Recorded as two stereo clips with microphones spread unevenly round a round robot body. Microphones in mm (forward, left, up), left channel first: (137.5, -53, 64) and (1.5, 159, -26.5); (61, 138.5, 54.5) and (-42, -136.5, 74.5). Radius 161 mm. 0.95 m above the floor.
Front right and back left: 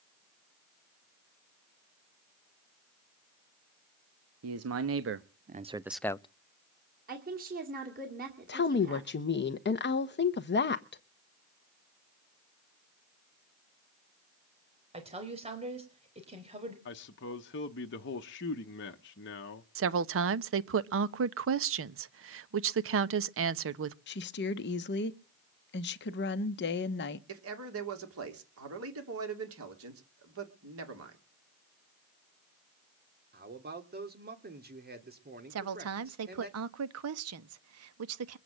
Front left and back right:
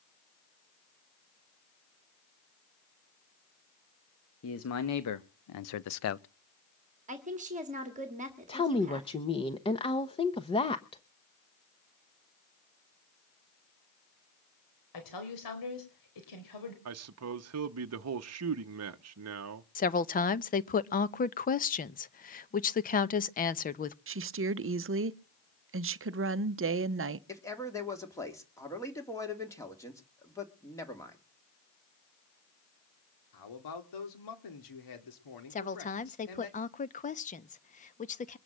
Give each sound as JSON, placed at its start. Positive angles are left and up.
{"t": 4.4, "sound": "a man speaking", "azimuth_deg": 115, "distance_m": 1.2}
{"t": 7.1, "sound": "a woman speaking", "azimuth_deg": -175, "distance_m": 1.9}
{"t": 8.5, "sound": "a woman speaking", "azimuth_deg": 0, "distance_m": 1.0}
{"t": 14.9, "sound": "a woman speaking", "azimuth_deg": 60, "distance_m": 4.5}
{"t": 16.9, "sound": "a man speaking", "azimuth_deg": -115, "distance_m": 0.8}
{"t": 19.8, "sound": "a woman speaking", "azimuth_deg": 130, "distance_m": 0.8}
{"t": 24.1, "sound": "a woman speaking", "azimuth_deg": -115, "distance_m": 0.8}
{"t": 27.3, "sound": "a man speaking", "azimuth_deg": 150, "distance_m": 2.5}
{"t": 33.3, "sound": "a man speaking", "azimuth_deg": 70, "distance_m": 2.0}
{"t": 35.5, "sound": "a woman speaking", "azimuth_deg": 135, "distance_m": 1.0}